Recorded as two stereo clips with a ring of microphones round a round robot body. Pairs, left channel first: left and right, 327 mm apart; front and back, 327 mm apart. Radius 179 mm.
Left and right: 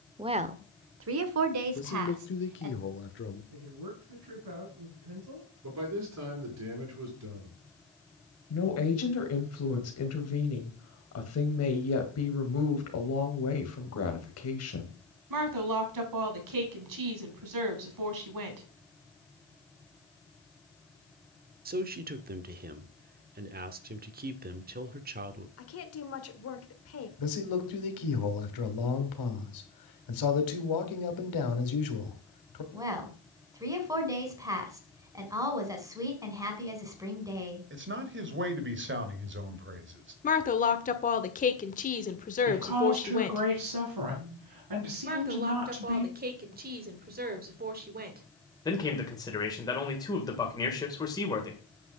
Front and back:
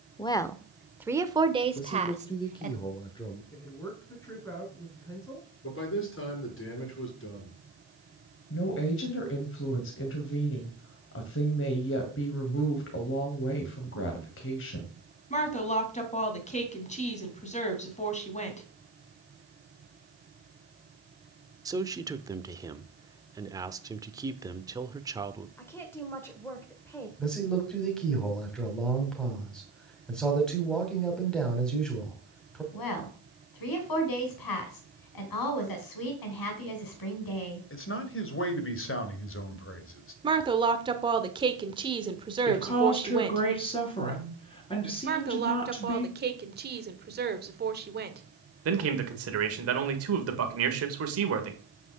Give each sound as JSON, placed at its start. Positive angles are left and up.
{"t": 0.2, "sound": "a woman speaking", "azimuth_deg": -40, "distance_m": 0.8}
{"t": 1.8, "sound": "a man speaking", "azimuth_deg": 70, "distance_m": 1.1}
{"t": 3.5, "sound": "a woman speaking", "azimuth_deg": -80, "distance_m": 4.5}
{"t": 5.6, "sound": "a man speaking", "azimuth_deg": -50, "distance_m": 6.0}
{"t": 8.5, "sound": "a woman speaking", "azimuth_deg": 55, "distance_m": 2.0}
{"t": 15.3, "sound": "a woman speaking", "azimuth_deg": -70, "distance_m": 3.0}
{"t": 21.6, "sound": "a man speaking", "azimuth_deg": -110, "distance_m": 0.9}
{"t": 25.6, "sound": "a woman speaking", "azimuth_deg": 80, "distance_m": 1.5}
{"t": 27.2, "sound": "a man speaking", "azimuth_deg": 90, "distance_m": 2.5}
{"t": 32.7, "sound": "a woman speaking", "azimuth_deg": -10, "distance_m": 3.5}
{"t": 37.7, "sound": "a man speaking", "azimuth_deg": -40, "distance_m": 2.0}
{"t": 40.2, "sound": "a woman speaking", "azimuth_deg": 120, "distance_m": 1.1}
{"t": 42.5, "sound": "a woman speaking", "azimuth_deg": -75, "distance_m": 5.0}
{"t": 45.0, "sound": "a woman speaking", "azimuth_deg": -140, "distance_m": 1.5}
{"t": 48.6, "sound": "a man speaking", "azimuth_deg": 165, "distance_m": 1.9}